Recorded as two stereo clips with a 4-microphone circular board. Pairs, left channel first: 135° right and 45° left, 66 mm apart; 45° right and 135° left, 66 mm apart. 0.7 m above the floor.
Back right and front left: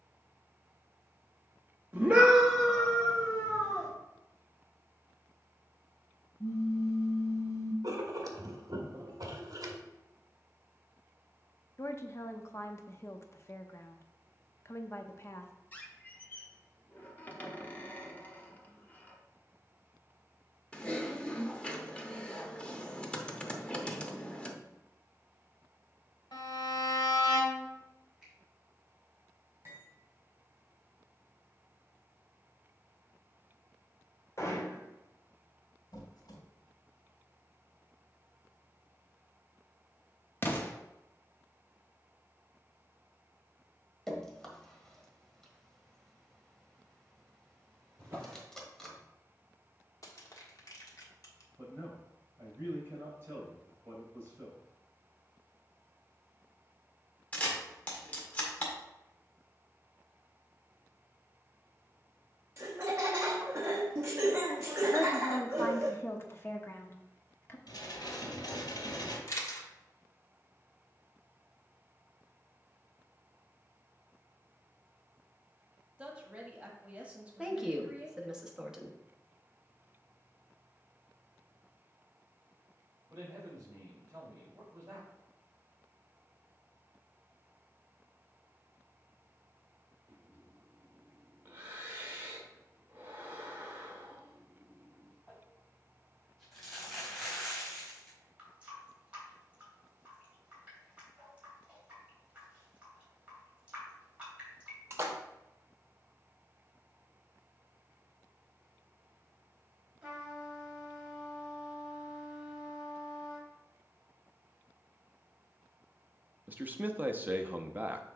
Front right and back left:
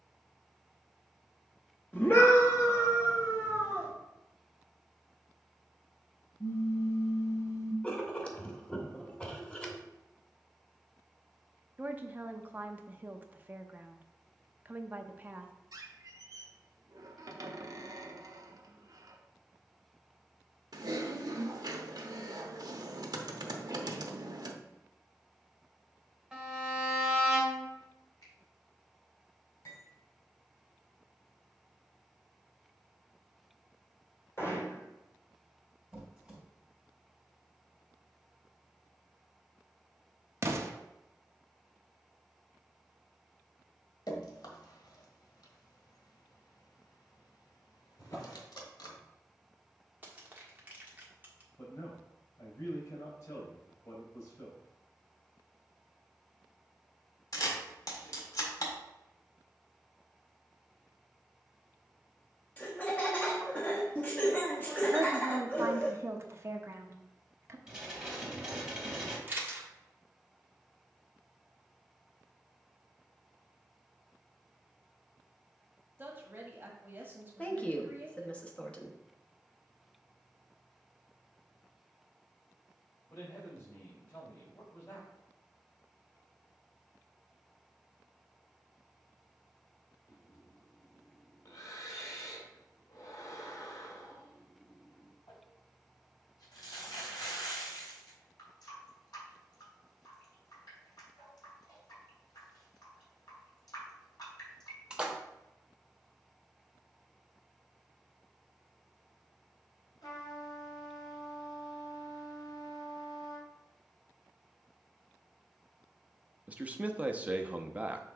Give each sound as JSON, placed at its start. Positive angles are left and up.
{"t": 1.9, "sound": "a scream", "azimuth_deg": 0, "distance_m": 1.2}
{"t": 6.4, "sound": "a pop", "azimuth_deg": -85, "distance_m": 1.7}
{"t": 7.8, "sound": "writing", "azimuth_deg": 25, "distance_m": 1.0}
{"t": 11.8, "sound": "a woman speaking", "azimuth_deg": -165, "distance_m": 0.7}
{"t": 15.7, "sound": "a squeak", "azimuth_deg": 160, "distance_m": 0.9}
{"t": 20.7, "sound": "typing on a keyboard", "azimuth_deg": 150, "distance_m": 0.8}
{"t": 26.3, "sound": "a violin", "azimuth_deg": -145, "distance_m": 1.5}
{"t": 28.2, "sound": "a finger snap", "azimuth_deg": -35, "distance_m": 3.0}
{"t": 29.6, "sound": "cutlery clinking", "azimuth_deg": -5, "distance_m": 3.0}
{"t": 34.4, "sound": "hammering", "azimuth_deg": -95, "distance_m": 2.5}
{"t": 35.9, "sound": "a squeak", "azimuth_deg": -150, "distance_m": 2.5}
{"t": 40.4, "sound": "an explosion", "azimuth_deg": 175, "distance_m": 0.9}
{"t": 44.1, "sound": "dripping", "azimuth_deg": -50, "distance_m": 1.2}
{"t": 48.0, "sound": "a drawer", "azimuth_deg": -20, "distance_m": 3.5}
{"t": 50.0, "sound": "crushing", "azimuth_deg": -160, "distance_m": 1.3}
{"t": 51.6, "sound": "a man speaking", "azimuth_deg": -15, "distance_m": 3.5}
{"t": 57.3, "sound": "a camera shutter", "azimuth_deg": -65, "distance_m": 1.7}
{"t": 62.6, "sound": "laughter", "azimuth_deg": 15, "distance_m": 0.7}
{"t": 64.9, "sound": "a woman speaking", "azimuth_deg": 180, "distance_m": 0.8}
{"t": 67.7, "sound": "dishes clattering", "azimuth_deg": -145, "distance_m": 2.5}
{"t": 69.3, "sound": "a camera shutter", "azimuth_deg": -165, "distance_m": 1.4}
{"t": 76.0, "sound": "a woman speaking", "azimuth_deg": 105, "distance_m": 1.3}
{"t": 77.4, "sound": "a woman speaking", "azimuth_deg": -15, "distance_m": 1.0}
{"t": 83.1, "sound": "a man speaking", "azimuth_deg": -10, "distance_m": 3.0}
{"t": 90.1, "sound": "breathing", "azimuth_deg": -15, "distance_m": 1.4}
{"t": 95.3, "sound": "crumpling", "azimuth_deg": -50, "distance_m": 3.5}
{"t": 98.4, "sound": "a running tap", "azimuth_deg": -25, "distance_m": 3.0}
{"t": 104.9, "sound": "a splash", "azimuth_deg": 65, "distance_m": 1.0}
{"t": 110.0, "sound": "a trumpet", "azimuth_deg": -30, "distance_m": 1.8}
{"t": 116.5, "sound": "a man speaking", "azimuth_deg": 85, "distance_m": 0.5}